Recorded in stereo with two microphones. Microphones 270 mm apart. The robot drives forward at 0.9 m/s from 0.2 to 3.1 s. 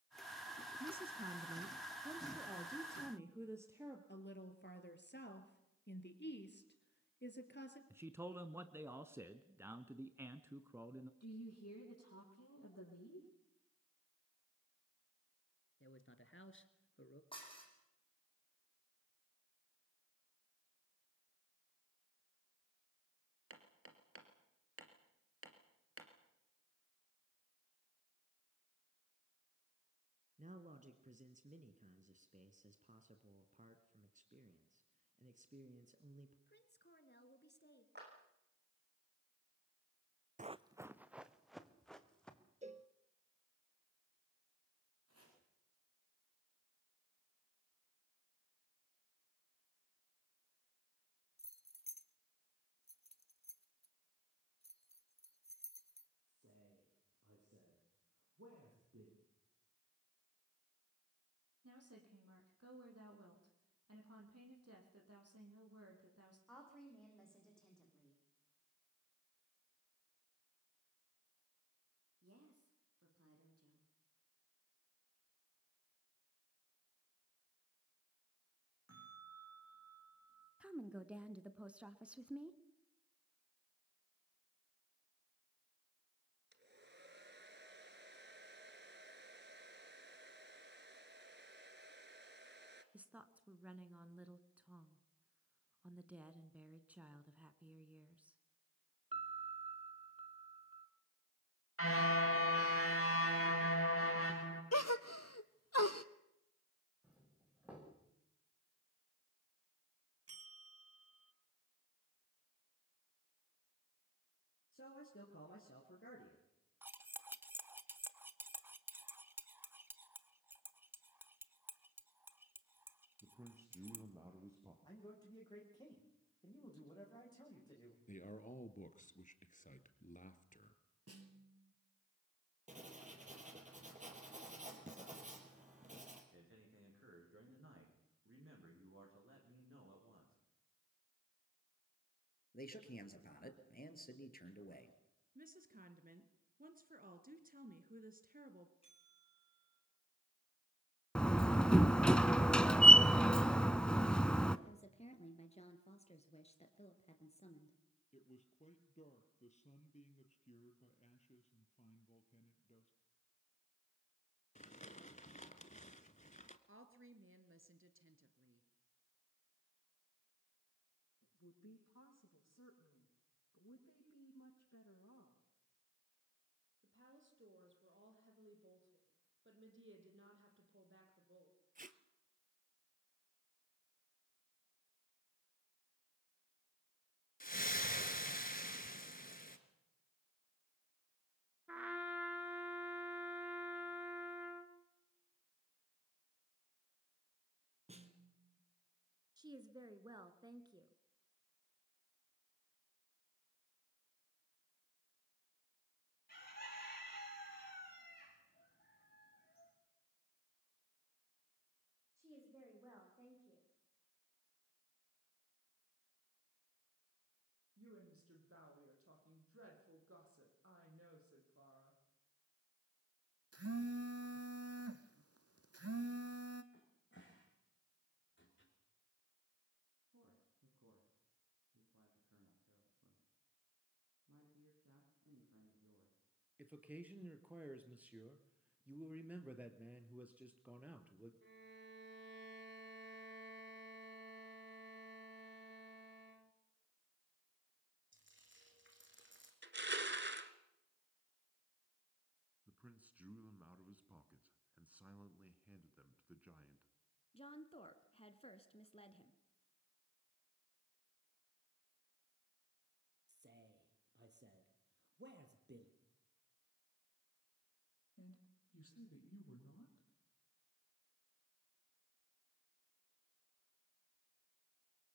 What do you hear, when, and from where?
0.8 s a woman speaking: 20° right (ahead or behind), 1.1 m; by 4.0 s 10° right (ahead or behind), 2.5 m
4.1 s a woman speaking: 40° left (ahead or behind), 3 m
7.9 s a man speaking: 10° right (ahead or behind), 1.0 m
11.2 s a woman speaking: 65° left (ahead or behind), 6 m
15.8 s a man speaking: 50° left (ahead or behind), 1.9 m
17.3 s dishes clattering: 20° left (ahead or behind), 5 m
23.5 s hammering: 55° right (ahead or behind), 3 m
30.4 s a man speaking: 30° right (ahead or behind), 1.6 m
36.5 s a woman speaking: 40° left (ahead or behind), 2 m
38.0 s a clap: 40° right (ahead or behind), 7.5 m
40.4 s running footsteps: 30° right (ahead or behind), 0.5 m; by 42.4 s 5° left (ahead or behind), 3 m
42.6 s a cowbell: 25° right (ahead or behind), 1.2 m
45.1 s chopping: 65° right (ahead or behind), 9 m
51.4 s keys jangling: 25° left (ahead or behind), 0.8 m
56.3 s a man speaking: 65° right (ahead or behind), 6 m
61.6 s a woman speaking: 65° right (ahead or behind), 5 m
66.5 s a woman speaking: centre (ahead or behind), 7.5 m
72.2 s a woman speaking: 60° right (ahead or behind), 6 m
78.9 s a bell: 75° right (ahead or behind), 8.5 m
80.6 s a woman speaking: 5° right (ahead or behind), 1.2 m
86.5 s a hair dryer: 40° right (ahead or behind), 1.7 m
92.9 s a woman speaking: 5° right (ahead or behind), 1.4 m
99.1 s a piano: 25° right (ahead or behind), 1.3 m
101.8 s a car horn: 55° left (ahead or behind), 6.5 m
104.7 s a gasp: 70° left (ahead or behind), 1.0 m
107.0 s a doorbell: 5° right (ahead or behind), 9 m
110.3 s a bell: 65° right (ahead or behind), 1.3 m
114.7 s a man speaking: 50° left (ahead or behind), 3.5 m
116.8 s cutlery clinking: 10° right (ahead or behind), 0.8 m
123.2 s a man speaking: 10° right (ahead or behind), 2.5 m
124.8 s a man speaking: 15° left (ahead or behind), 10 m
128.1 s a man speaking: 30° left (ahead or behind), 1.8 m
131.1 s a snare drum: 65° right (ahead or behind), 2.5 m
132.7 s writing: 30° right (ahead or behind), 4.5 m
136.3 s a man speaking: 50° right (ahead or behind), 7 m
142.5 s a man speaking: 35° left (ahead or behind), 2.5 m
145.3 s a woman speaking: 35° right (ahead or behind), 2 m
148.8 s a bell: 20° left (ahead or behind), 8.5 m
151.2 s a door slam: 5° left (ahead or behind), 0.8 m
154.7 s a woman speaking: 25° left (ahead or behind), 2.5 m
158.1 s a man speaking: 25° left (ahead or behind), 2.5 m
164.6 s crumpling: 25° left (ahead or behind), 1.1 m
166.7 s a woman speaking: 50° right (ahead or behind), 2 m
171.2 s a woman speaking: 75° left (ahead or behind), 7.5 m
176.8 s a woman speaking: 50° right (ahead or behind), 5 m
181.8 s tape being pulled: 30° right (ahead or behind), 1.0 m
187.4 s a splash: 35° left (ahead or behind), 1.9 m
191.7 s a trumpet: 5° right (ahead or behind), 2 m
197.9 s a snare drum: 25° right (ahead or behind), 2 m
199.4 s a woman speaking: 15° right (ahead or behind), 1.6 m
206.3 s a bird: 35° left (ahead or behind), 8 m
212.2 s a woman speaking: 10° right (ahead or behind), 8.5 m
217.8 s a woman speaking: 60° right (ahead or behind), 6 m
223.5 s a phone buzzing: 65° right (ahead or behind), 1.1 m
226.7 s a cupboard door: 45° left (ahead or behind), 5.5 m
230.1 s a man speaking: 80° right, 5.5 m
236.6 s a man speaking: 5° right (ahead or behind), 2.5 m
241.4 s a violin: 45° right (ahead or behind), 1.7 m
248.1 s frying: 45° right (ahead or behind), 3.5 m
249.6 s crushing: 45° right (ahead or behind), 1.5 m
252.7 s a man speaking: 5° right (ahead or behind), 1.5 m
257.3 s a woman speaking: 20° left (ahead or behind), 1.6 m
263.3 s a man speaking: 40° right (ahead or behind), 3 m
268.2 s a woman speaking: 60° left (ahead or behind), 4.5 m